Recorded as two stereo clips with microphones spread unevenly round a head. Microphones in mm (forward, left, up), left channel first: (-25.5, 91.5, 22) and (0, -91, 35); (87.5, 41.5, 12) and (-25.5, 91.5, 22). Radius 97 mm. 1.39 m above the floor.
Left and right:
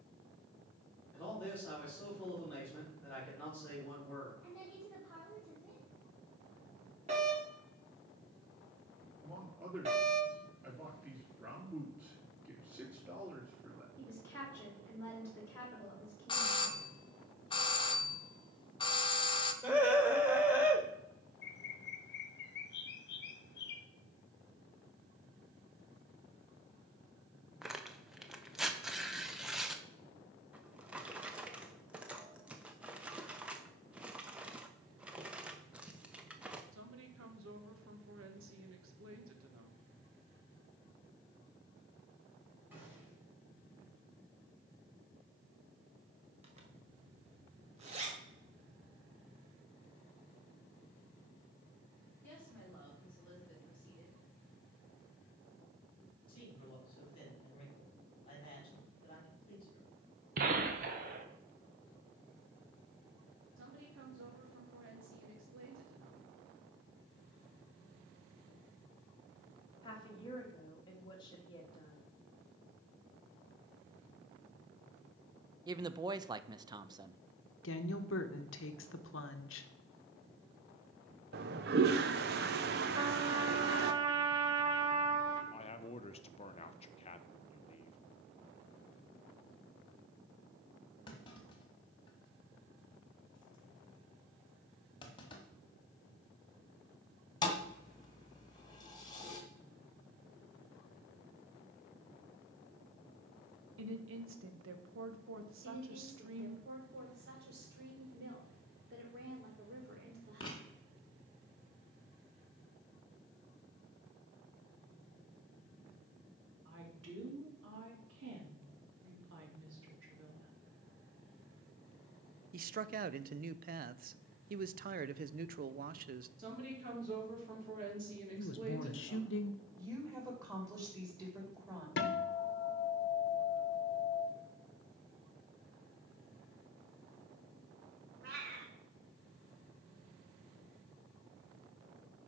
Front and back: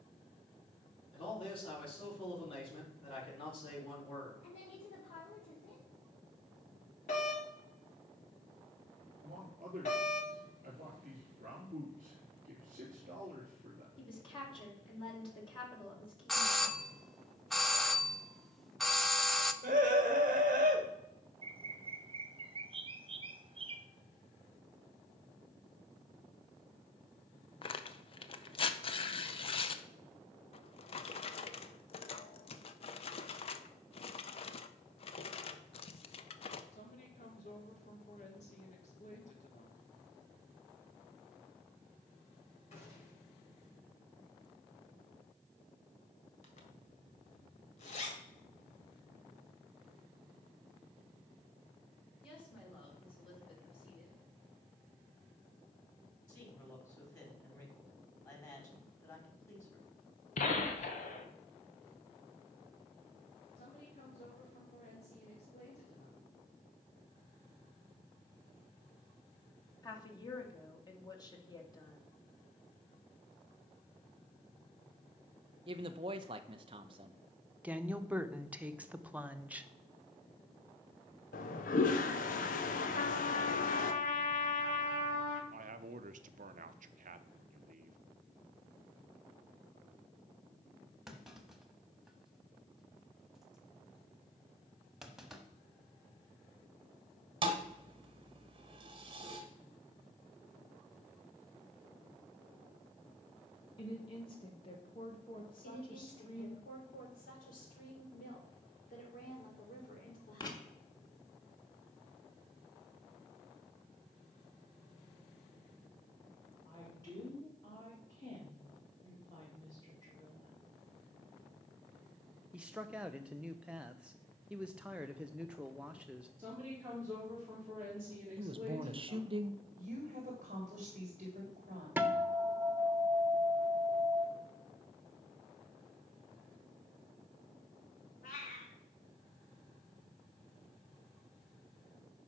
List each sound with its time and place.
1.1 s a man speaking: 15° left, 4.5 m
4.4 s a woman speaking: 5° left, 3 m
7.1 s a doorbell: 30° right, 2 m
9.2 s a man speaking: 165° right, 4 m
14.0 s a woman speaking: 20° left, 4.5 m
16.3 s a doorbell: 60° left, 0.8 m
19.6 s a scream: 165° right, 2 m
21.4 s a bird: 125° left, 1.1 m
27.6 s tearing paper: 5° left, 0.8 m
30.5 s a drawer: 5° right, 0.7 m
36.7 s a woman speaking: 70° right, 1.6 m
42.7 s a gunshot: 5° right, 4 m
46.4 s a zipper: 40° right, 1.7 m
52.2 s a woman speaking: 15° left, 4.5 m
56.3 s a man speaking: 35° left, 5 m
60.4 s a gunshot: 40° right, 1.4 m
63.6 s a woman speaking: 70° right, 1.6 m
69.8 s a woman speaking: 30° left, 2.5 m
75.7 s a woman speaking: 150° right, 0.6 m
77.6 s a woman speaking: 80° left, 1.0 m
81.3 s a toilet flushing: 45° right, 0.7 m
82.9 s a trumpet: 15° right, 1.6 m
85.5 s a man speaking: 155° left, 0.8 m
91.1 s a clunk: 90° left, 1.3 m
97.4 s a thud: 160° left, 1.5 m
103.8 s a woman speaking: 85° right, 1.5 m
105.6 s a woman speaking: 45° right, 3.5 m
110.4 s writing: 30° left, 2 m
116.7 s a woman speaking: 95° right, 3.5 m
122.5 s a man speaking: 120° right, 0.5 m
126.4 s a woman speaking: 125° right, 3.5 m
128.4 s a man speaking: 115° left, 1.0 m
129.8 s a woman speaking: 150° right, 3.5 m
132.0 s a guitar: 80° left, 1.1 m
138.2 s a cat meowing: 50° right, 2 m